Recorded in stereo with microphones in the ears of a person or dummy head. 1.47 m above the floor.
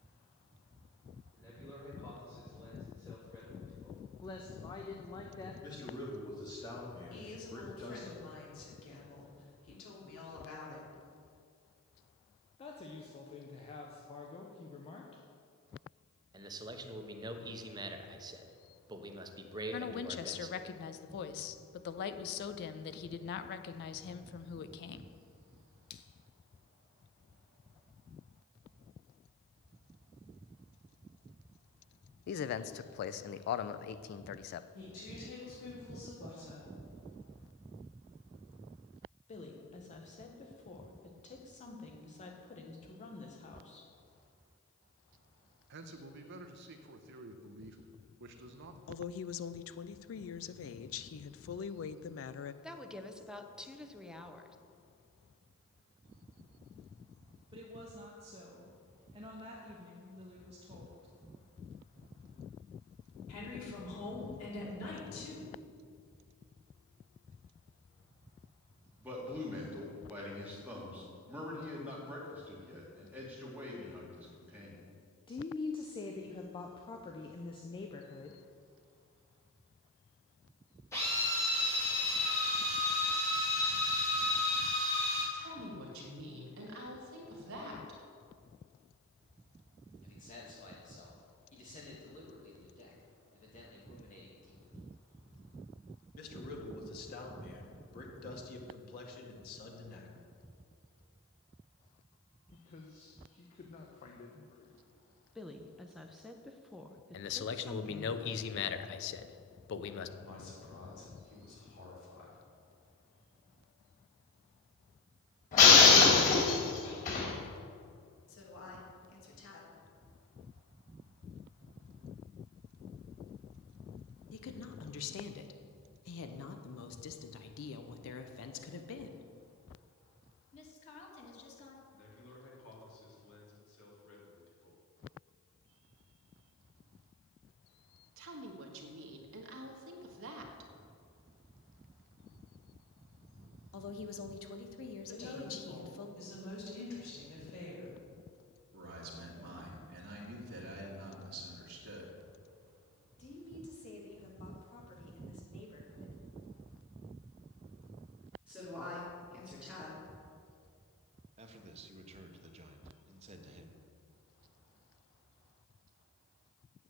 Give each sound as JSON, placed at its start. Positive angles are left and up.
{"t": 1.3, "sound": "a man speaking", "side_deg": 20, "distance_m": 5.0}
{"t": 4.2, "sound": "a woman speaking", "side_deg": 25, "distance_m": 1.0}
{"t": 5.6, "sound": "a man speaking", "side_deg": 25, "distance_m": 2.5}
{"t": 7.1, "sound": "a woman speaking", "side_deg": 75, "distance_m": 3.0}
{"t": 12.6, "sound": "a man speaking", "side_deg": 35, "distance_m": 1.0}
{"t": 16.3, "sound": "a man speaking", "side_deg": -25, "distance_m": 1.1}
{"t": 19.7, "sound": "a woman speaking", "side_deg": 55, "distance_m": 0.8}
{"t": 25.9, "sound": "a splash", "side_deg": 55, "distance_m": 1.1}
{"t": 32.3, "sound": "a man speaking", "side_deg": 55, "distance_m": 0.6}
{"t": 34.7, "sound": "a woman speaking", "side_deg": 75, "distance_m": 4.0}
{"t": 39.3, "sound": "a woman speaking", "side_deg": 40, "distance_m": 1.5}
{"t": 45.7, "sound": "a man speaking", "side_deg": -60, "distance_m": 0.9}
{"t": 48.9, "sound": "a woman speaking", "side_deg": 70, "distance_m": 0.6}
{"t": 52.6, "sound": "a woman speaking", "side_deg": -5, "distance_m": 0.9}
{"t": 57.5, "sound": "a woman speaking", "side_deg": -25, "distance_m": 1.3}
{"t": 63.3, "sound": "a woman speaking", "side_deg": 85, "distance_m": 5.0}
{"t": 69.0, "sound": "a man speaking", "side_deg": -5, "distance_m": 2.5}
{"t": 75.3, "sound": "a woman speaking", "side_deg": 30, "distance_m": 0.7}
{"t": 80.9, "sound": "a drill", "side_deg": 15, "distance_m": 3.0}
{"t": 85.3, "sound": "a woman speaking", "side_deg": -70, "distance_m": 2.5}
{"t": 90.0, "sound": "a man speaking", "side_deg": 40, "distance_m": 2.5}
{"t": 96.2, "sound": "a man speaking", "side_deg": 50, "distance_m": 2.0}
{"t": 102.5, "sound": "a man speaking", "side_deg": 40, "distance_m": 1.1}
{"t": 105.3, "sound": "a woman speaking", "side_deg": 0, "distance_m": 0.6}
{"t": 107.1, "sound": "a man speaking", "side_deg": 65, "distance_m": 0.9}
{"t": 110.2, "sound": "a man speaking", "side_deg": 80, "distance_m": 5.0}
{"t": 115.5, "sound": "breaking glass", "side_deg": 45, "distance_m": 3.5}
{"t": 118.3, "sound": "a woman speaking", "side_deg": 80, "distance_m": 2.5}
{"t": 124.3, "sound": "a woman speaking", "side_deg": 80, "distance_m": 0.9}
{"t": 130.5, "sound": "a woman speaking", "side_deg": 35, "distance_m": 2.5}
{"t": 131.9, "sound": "a man speaking", "side_deg": 85, "distance_m": 3.5}
{"t": 138.2, "sound": "a woman speaking", "side_deg": -75, "distance_m": 1.8}
{"t": 143.7, "sound": "a woman speaking", "side_deg": 75, "distance_m": 1.5}
{"t": 145.1, "sound": "a woman speaking", "side_deg": 85, "distance_m": 5.0}
{"t": 148.7, "sound": "a man speaking", "side_deg": -75, "distance_m": 2.0}
{"t": 153.2, "sound": "a woman speaking", "side_deg": 40, "distance_m": 1.9}
{"t": 158.5, "sound": "a woman speaking", "side_deg": -5, "distance_m": 4.5}
{"t": 161.4, "sound": "a man speaking", "side_deg": -35, "distance_m": 1.2}